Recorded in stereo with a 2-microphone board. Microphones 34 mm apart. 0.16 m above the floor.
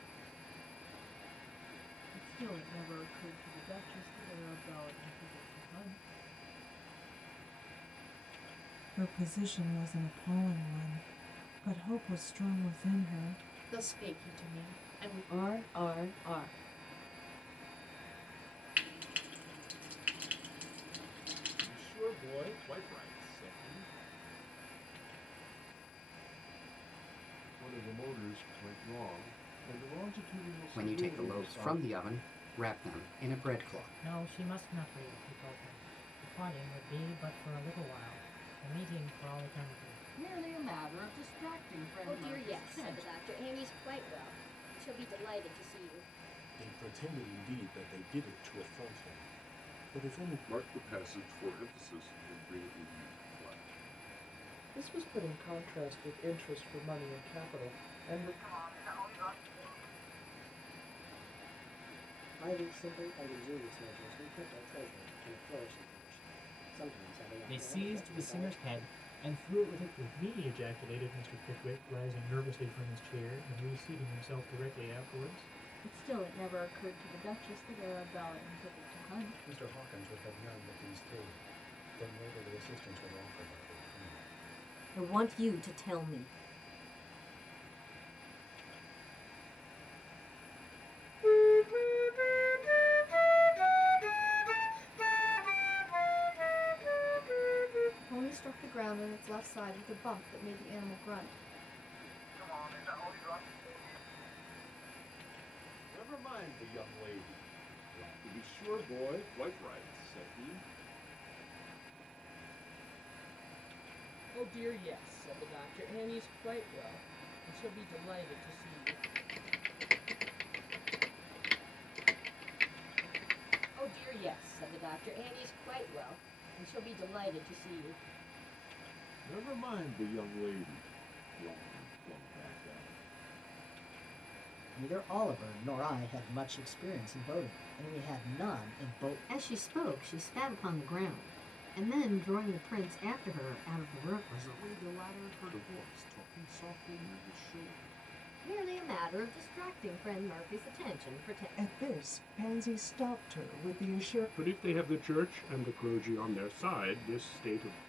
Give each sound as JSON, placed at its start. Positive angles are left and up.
{"t": 2.1, "sound": "a woman speaking", "side_deg": 40, "distance_m": 2.0}
{"t": 9.0, "sound": "a woman speaking", "side_deg": -15, "distance_m": 2.0}
{"t": 13.7, "sound": "a woman speaking", "side_deg": -20, "distance_m": 2.0}
{"t": 15.3, "sound": "a woman speaking", "side_deg": 35, "distance_m": 1.2}
{"t": 18.8, "sound": "frying", "side_deg": -50, "distance_m": 1.7}
{"t": 21.6, "sound": "a man speaking", "side_deg": -5, "distance_m": 1.6}
{"t": 27.6, "sound": "a man speaking", "side_deg": 40, "distance_m": 1.3}
{"t": 30.8, "sound": "a man speaking", "side_deg": 0, "distance_m": 1.1}
{"t": 34.0, "sound": "a man speaking", "side_deg": 50, "distance_m": 1.7}
{"t": 40.2, "sound": "a woman speaking", "side_deg": -10, "distance_m": 1.6}
{"t": 42.0, "sound": "a woman speaking", "side_deg": -15, "distance_m": 1.6}
{"t": 46.6, "sound": "a man speaking", "side_deg": -10, "distance_m": 1.6}
{"t": 50.5, "sound": "a man speaking", "side_deg": -25, "distance_m": 1.7}
{"t": 54.8, "sound": "a woman speaking", "side_deg": -45, "distance_m": 1.7}
{"t": 58.4, "sound": "a man speaking", "side_deg": -25, "distance_m": 1.5}
{"t": 62.4, "sound": "a man speaking", "side_deg": 25, "distance_m": 1.2}
{"t": 67.5, "sound": "a man speaking", "side_deg": -15, "distance_m": 1.3}
{"t": 70.0, "sound": "a man speaking", "side_deg": 10, "distance_m": 1.3}
{"t": 75.8, "sound": "a woman speaking", "side_deg": 20, "distance_m": 1.9}
{"t": 79.5, "sound": "a man speaking", "side_deg": -15, "distance_m": 1.9}
{"t": 85.0, "sound": "a woman speaking", "side_deg": -10, "distance_m": 1.0}
{"t": 91.2, "sound": "a flute", "side_deg": 40, "distance_m": 0.5}
{"t": 98.0, "sound": "a woman speaking", "side_deg": 30, "distance_m": 1.6}
{"t": 102.4, "sound": "a man speaking", "side_deg": -20, "distance_m": 2.0}
{"t": 105.9, "sound": "a man speaking", "side_deg": 30, "distance_m": 1.9}
{"t": 108.2, "sound": "a man speaking", "side_deg": 25, "distance_m": 1.5}
{"t": 114.3, "sound": "a woman speaking", "side_deg": -10, "distance_m": 2.0}
{"t": 118.9, "sound": "typing on a keyboard", "side_deg": 20, "distance_m": 0.6}
{"t": 123.8, "sound": "a woman speaking", "side_deg": -45, "distance_m": 1.9}
{"t": 129.2, "sound": "a man speaking", "side_deg": 15, "distance_m": 1.5}
{"t": 134.8, "sound": "a man speaking", "side_deg": 15, "distance_m": 1.1}
{"t": 139.3, "sound": "a woman speaking", "side_deg": -25, "distance_m": 1.1}
{"t": 144.3, "sound": "a man speaking", "side_deg": -15, "distance_m": 1.1}
{"t": 148.4, "sound": "a woman speaking", "side_deg": -15, "distance_m": 1.5}
{"t": 151.6, "sound": "a woman speaking", "side_deg": -5, "distance_m": 1.1}
{"t": 154.4, "sound": "a man speaking", "side_deg": -35, "distance_m": 1.4}